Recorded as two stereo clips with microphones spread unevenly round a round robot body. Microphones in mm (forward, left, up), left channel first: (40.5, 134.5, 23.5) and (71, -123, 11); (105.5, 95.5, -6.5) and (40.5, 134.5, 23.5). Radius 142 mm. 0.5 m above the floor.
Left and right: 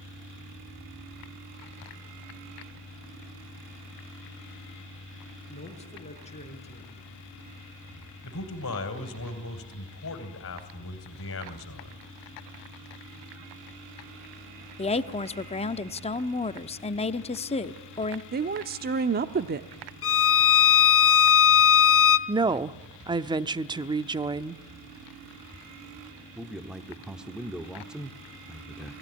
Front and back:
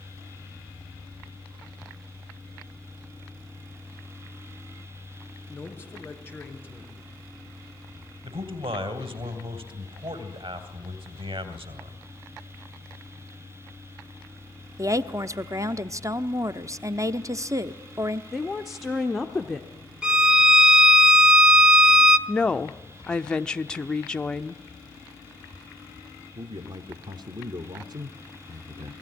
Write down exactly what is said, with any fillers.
Notes for Lecture eighteen. The Putumayo is one of the most important affluents of the Amazon. The acorns were ground in stone mortars and made into soup, or in... They weren't stirring up a bit. No, I ventured to rejoin. Move your light bit past the window, Watson.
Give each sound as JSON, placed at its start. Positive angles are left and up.
{"t": 5.5, "sound": "a man speaking", "azimuth_deg": 30, "distance_m": 6.0}
{"t": 8.2, "sound": "a man speaking", "azimuth_deg": 140, "distance_m": 3.0}
{"t": 14.8, "sound": "a woman speaking", "azimuth_deg": 115, "distance_m": 0.8}
{"t": 18.3, "sound": "a woman speaking", "azimuth_deg": -90, "distance_m": 0.8}
{"t": 20.0, "sound": "a violin", "azimuth_deg": 60, "distance_m": 1.2}
{"t": 22.3, "sound": "a woman speaking", "azimuth_deg": -30, "distance_m": 0.8}
{"t": 26.4, "sound": "a man speaking", "azimuth_deg": -165, "distance_m": 0.9}